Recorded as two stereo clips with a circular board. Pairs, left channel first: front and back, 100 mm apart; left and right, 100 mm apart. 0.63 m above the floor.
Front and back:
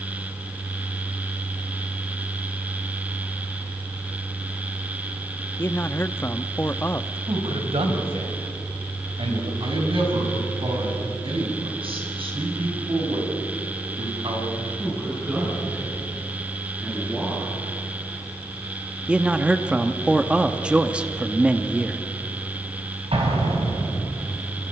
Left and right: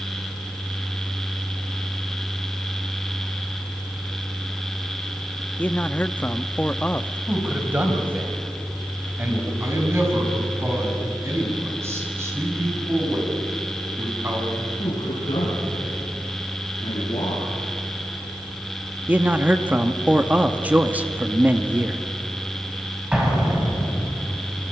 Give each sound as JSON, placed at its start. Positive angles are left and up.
{"t": 5.6, "sound": "a man speaking", "azimuth_deg": 35, "distance_m": 0.6}
{"t": 7.3, "sound": "a man speaking", "azimuth_deg": -160, "distance_m": 3.5}
{"t": 9.6, "sound": "a man speaking", "azimuth_deg": -155, "distance_m": 6.0}
{"t": 14.8, "sound": "a man speaking", "azimuth_deg": 105, "distance_m": 7.0}
{"t": 19.1, "sound": "a man speaking", "azimuth_deg": -125, "distance_m": 1.1}
{"t": 23.1, "sound": "an explosion", "azimuth_deg": -170, "distance_m": 5.5}